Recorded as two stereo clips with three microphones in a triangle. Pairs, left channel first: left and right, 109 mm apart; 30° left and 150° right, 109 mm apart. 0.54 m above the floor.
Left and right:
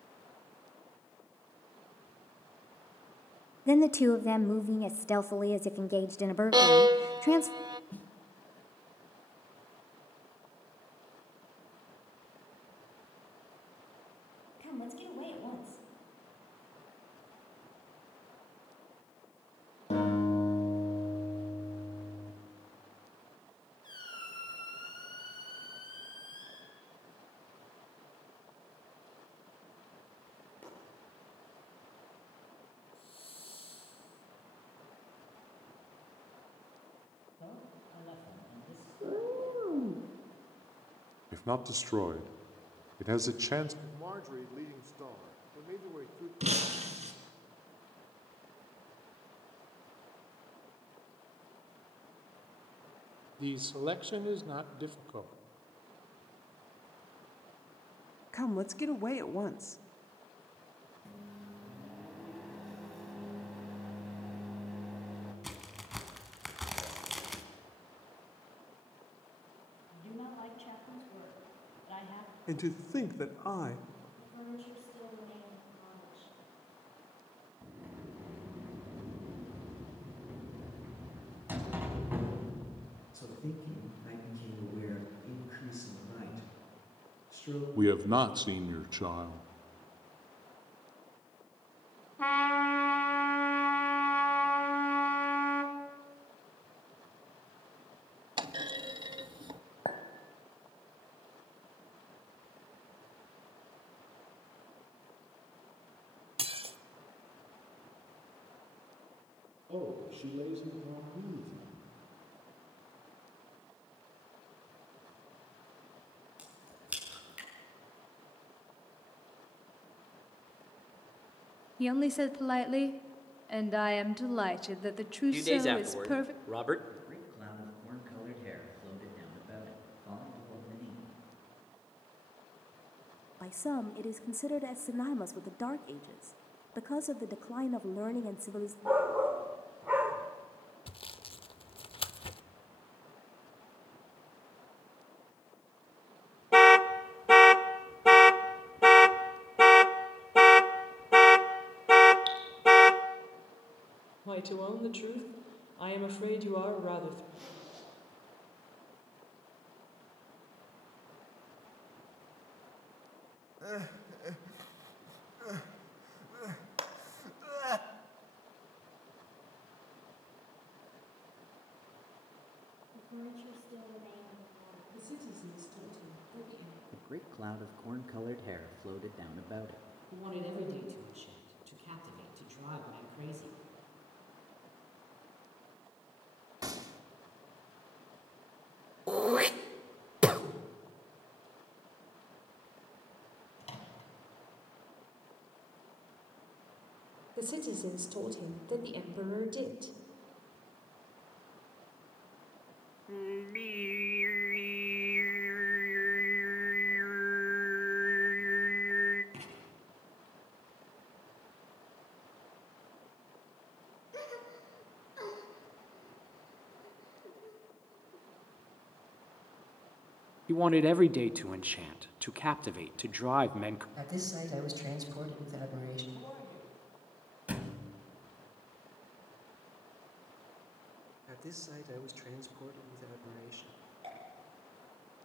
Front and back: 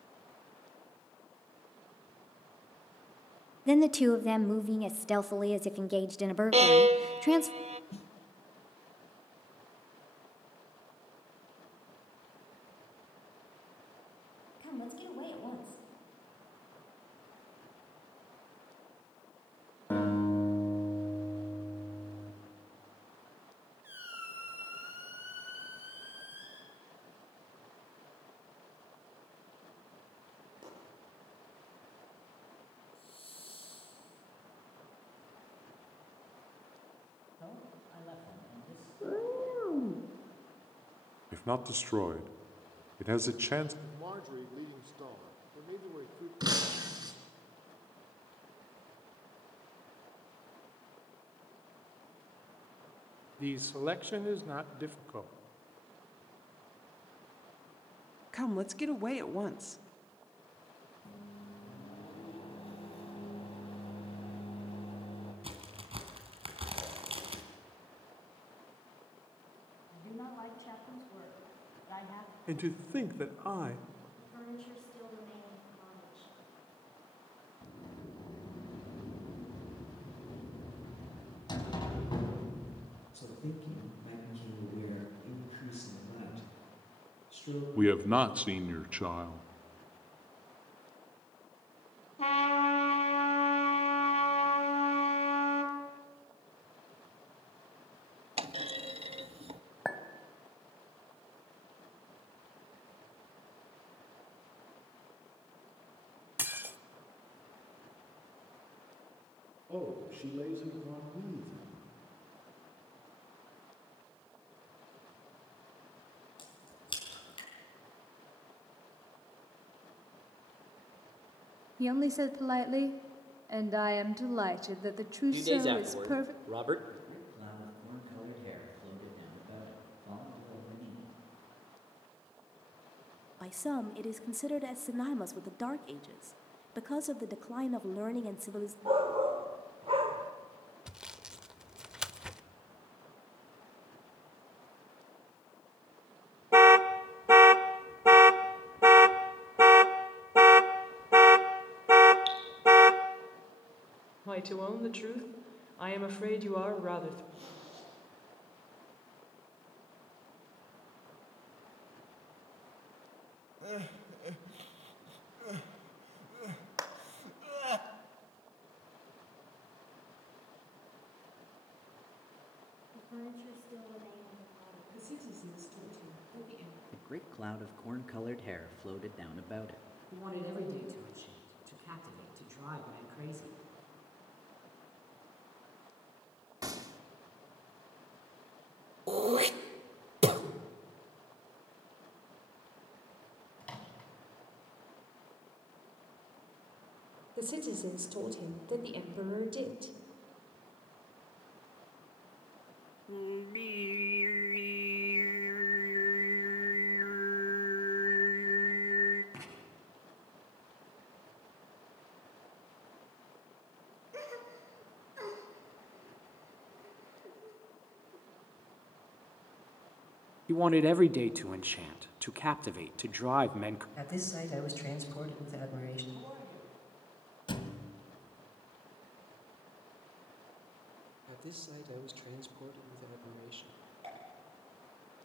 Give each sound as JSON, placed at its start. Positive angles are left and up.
{"t": 3.7, "sound": "a woman speaking", "azimuth_deg": 125, "distance_m": 0.7}
{"t": 6.5, "sound": "a violin", "azimuth_deg": -140, "distance_m": 0.5}
{"t": 7.9, "sound": "a snare drum", "azimuth_deg": 15, "distance_m": 0.8}
{"t": 14.6, "sound": "a woman speaking", "azimuth_deg": 70, "distance_m": 3.5}
{"t": 19.9, "sound": "a guitar", "azimuth_deg": 100, "distance_m": 9.0}
{"t": 23.8, "sound": "a squeak", "azimuth_deg": 140, "distance_m": 4.5}
{"t": 30.6, "sound": "chopping", "azimuth_deg": 165, "distance_m": 9.5}
{"t": 33.0, "sound": "a hiss", "azimuth_deg": 60, "distance_m": 4.0}
{"t": 37.4, "sound": "a man speaking", "azimuth_deg": 105, "distance_m": 3.5}
{"t": 39.0, "sound": "a cat meowing", "azimuth_deg": -50, "distance_m": 1.7}
{"t": 41.3, "sound": "a man speaking", "azimuth_deg": -110, "distance_m": 0.9}
{"t": 43.8, "sound": "a man speaking", "azimuth_deg": -140, "distance_m": 1.5}
{"t": 46.4, "sound": "breaking glass", "azimuth_deg": -95, "distance_m": 2.5}
{"t": 53.4, "sound": "a man speaking", "azimuth_deg": -85, "distance_m": 1.0}
{"t": 58.3, "sound": "a woman speaking", "azimuth_deg": 125, "distance_m": 0.7}
{"t": 61.0, "sound": "a microwave", "azimuth_deg": 0, "distance_m": 3.5}
{"t": 65.4, "sound": "a crack", "azimuth_deg": 180, "distance_m": 2.0}
{"t": 69.9, "sound": "a woman speaking", "azimuth_deg": 90, "distance_m": 4.0}
{"t": 72.5, "sound": "a man speaking", "azimuth_deg": 145, "distance_m": 1.0}
{"t": 74.2, "sound": "a woman speaking", "azimuth_deg": 115, "distance_m": 8.5}
{"t": 77.6, "sound": "a sliding door", "azimuth_deg": -15, "distance_m": 4.5}
{"t": 83.1, "sound": "a man speaking", "azimuth_deg": 30, "distance_m": 10.0}
{"t": 87.8, "sound": "a man speaking", "azimuth_deg": -80, "distance_m": 0.9}
{"t": 92.2, "sound": "a trumpet", "azimuth_deg": 15, "distance_m": 2.0}
{"t": 98.4, "sound": "a clunk", "azimuth_deg": -130, "distance_m": 0.8}
{"t": 99.8, "sound": "a clink", "azimuth_deg": 120, "distance_m": 1.8}
{"t": 106.4, "sound": "dishes clattering", "azimuth_deg": -80, "distance_m": 0.7}
{"t": 109.7, "sound": "a man speaking", "azimuth_deg": -80, "distance_m": 8.5}
{"t": 116.4, "sound": "a crack", "azimuth_deg": -10, "distance_m": 5.0}
{"t": 121.8, "sound": "a woman speaking", "azimuth_deg": -175, "distance_m": 1.0}
{"t": 125.3, "sound": "a man speaking", "azimuth_deg": 180, "distance_m": 1.4}
{"t": 126.9, "sound": "a man speaking", "azimuth_deg": -170, "distance_m": 8.0}
{"t": 133.4, "sound": "a woman speaking", "azimuth_deg": 120, "distance_m": 0.9}
{"t": 138.8, "sound": "a shout", "azimuth_deg": -160, "distance_m": 1.6}
{"t": 140.9, "sound": "sawing", "azimuth_deg": 125, "distance_m": 0.6}
{"t": 146.5, "sound": "an alarm", "azimuth_deg": 175, "distance_m": 0.7}
{"t": 152.3, "sound": "dripping", "azimuth_deg": -130, "distance_m": 2.0}
{"t": 154.2, "sound": "a woman speaking", "azimuth_deg": 110, "distance_m": 2.5}
{"t": 157.3, "sound": "a zipper", "azimuth_deg": -175, "distance_m": 8.5}
{"t": 163.6, "sound": "crying", "azimuth_deg": -150, "distance_m": 1.0}
{"t": 166.8, "sound": "a clap", "azimuth_deg": -100, "distance_m": 1.6}
{"t": 172.9, "sound": "a woman speaking", "azimuth_deg": -80, "distance_m": 7.5}
{"t": 174.9, "sound": "a woman speaking", "azimuth_deg": -140, "distance_m": 6.5}
{"t": 176.9, "sound": "a man speaking", "azimuth_deg": -55, "distance_m": 1.0}
{"t": 180.1, "sound": "a man speaking", "azimuth_deg": -85, "distance_m": 5.5}
{"t": 186.6, "sound": "a gunshot", "azimuth_deg": -120, "distance_m": 1.3}
{"t": 189.1, "sound": "throat clearing", "azimuth_deg": -170, "distance_m": 0.9}
{"t": 193.6, "sound": "a microwave", "azimuth_deg": 105, "distance_m": 3.5}
{"t": 197.4, "sound": "a woman speaking", "azimuth_deg": -125, "distance_m": 2.5}
{"t": 203.1, "sound": "singing", "azimuth_deg": 15, "distance_m": 0.7}
{"t": 209.3, "sound": "writing", "azimuth_deg": -90, "distance_m": 8.0}
{"t": 214.1, "sound": "a gasp", "azimuth_deg": 145, "distance_m": 3.0}
{"t": 220.5, "sound": "a man speaking", "azimuth_deg": -135, "distance_m": 0.7}
{"t": 224.0, "sound": "a man speaking", "azimuth_deg": -35, "distance_m": 3.5}
{"t": 226.1, "sound": "a man speaking", "azimuth_deg": 150, "distance_m": 4.0}
{"t": 227.5, "sound": "a thud", "azimuth_deg": -15, "distance_m": 1.6}
{"t": 231.3, "sound": "a man speaking", "azimuth_deg": -145, "distance_m": 1.8}
{"t": 234.0, "sound": "a pop", "azimuth_deg": -125, "distance_m": 7.0}